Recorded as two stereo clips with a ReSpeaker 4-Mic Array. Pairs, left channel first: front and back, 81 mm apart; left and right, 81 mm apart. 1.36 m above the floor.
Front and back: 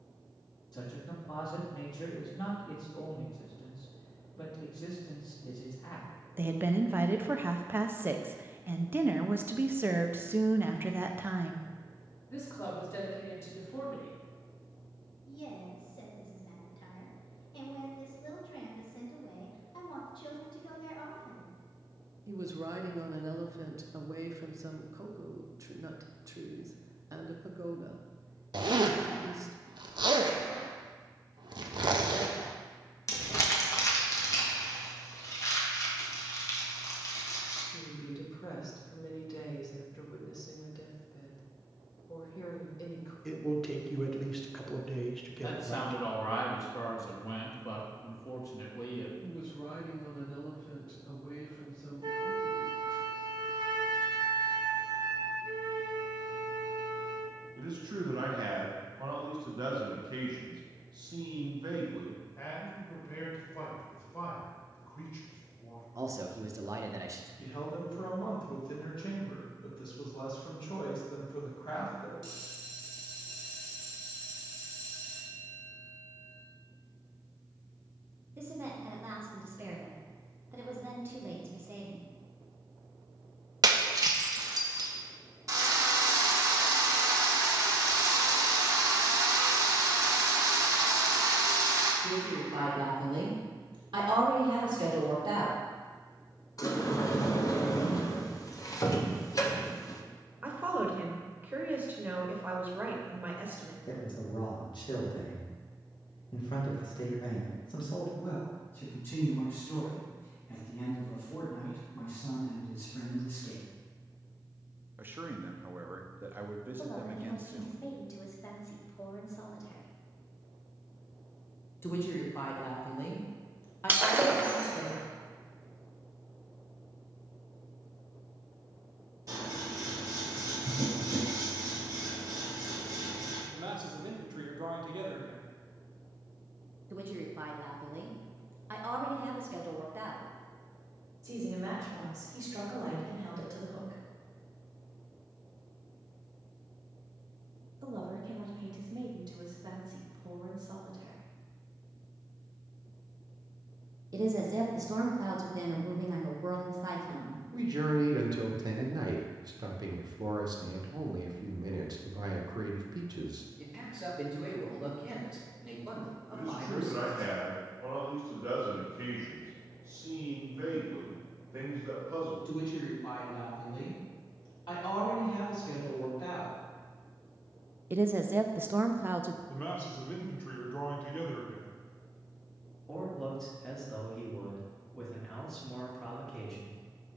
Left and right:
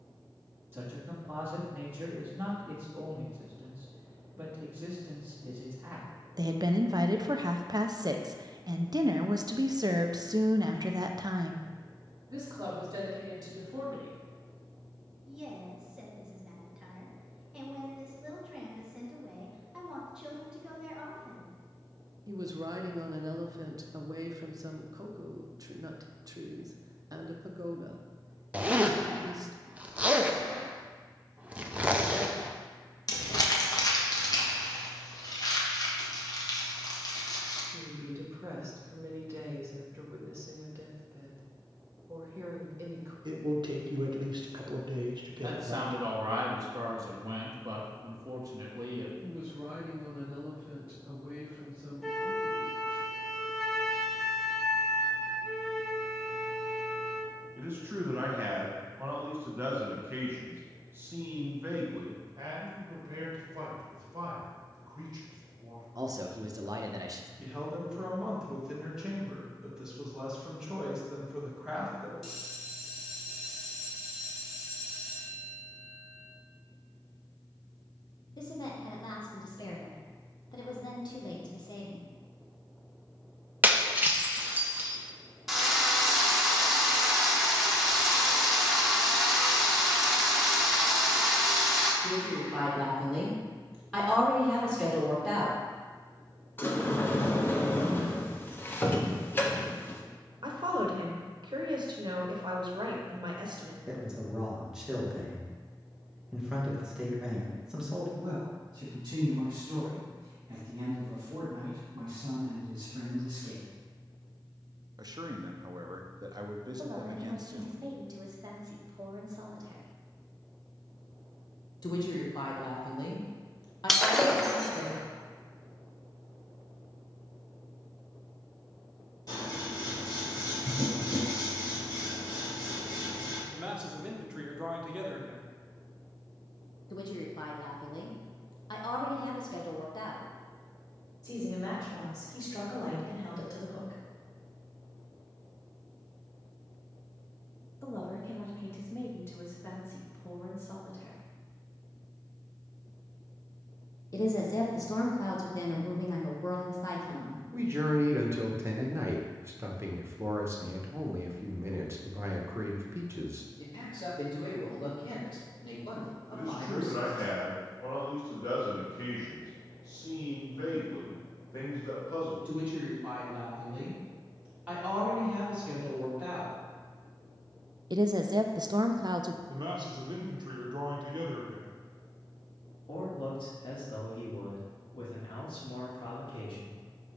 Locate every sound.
0.7 s a man speaking: 30° right, 2 m
6.4 s a woman speaking: 120° right, 0.5 m
12.3 s a woman speaking: 50° right, 2.5 m
15.3 s a woman speaking: 10° right, 1.7 m
22.3 s a woman speaking: 130° right, 0.8 m
28.5 s a zipper: 165° right, 0.6 m
33.1 s crumpling: 50° left, 1.3 m
37.7 s a woman speaking: 35° right, 1.4 m
43.2 s a man speaking: 85° right, 1.0 m
45.4 s a man speaking: 45° right, 1.1 m
49.2 s a woman speaking: 20° right, 2.5 m
52.0 s a flute: straight behind, 0.6 m
57.6 s a man speaking: 150° right, 1.3 m
62.4 s a man speaking: 50° right, 2 m
66.0 s a man speaking: 130° right, 0.8 m
67.4 s a man speaking: 10° right, 2 m
72.2 s a bell: 175° left, 2.5 m
78.4 s a woman speaking: 120° left, 1.5 m
83.6 s breaking glass: 155° right, 0.8 m
85.5 s a drill: 175° right, 1.1 m
92.0 s a woman speaking: 175° left, 1.7 m
96.6 s a sliding door: 30° left, 0.7 m
100.4 s a woman speaking: 115° right, 1.0 m
103.9 s a man speaking: 10° right, 1.8 m
108.2 s a man speaking: 65° right, 1.9 m
115.0 s a man speaking: 120° right, 0.7 m
116.8 s a woman speaking: 50° right, 1.4 m
121.8 s a woman speaking: 60° left, 1.3 m
123.9 s breaking glass: 175° left, 0.9 m
129.3 s scissors: 135° left, 3 m
133.5 s a man speaking: 170° right, 1.1 m
136.9 s a woman speaking: 115° left, 1.2 m
141.2 s a woman speaking: 135° left, 3 m
147.8 s a woman speaking: 150° left, 1.6 m
154.1 s a woman speaking: 135° left, 1.3 m
157.5 s a man speaking: 145° right, 1.0 m
163.6 s a man speaking: 100° left, 2 m
166.3 s a man speaking: 125° left, 2.5 m
172.4 s a woman speaking: 20° right, 3 m
177.9 s a woman speaking: 120° right, 0.5 m
179.5 s a man speaking: 65° right, 1.3 m
182.9 s a man speaking: 85° left, 2.0 m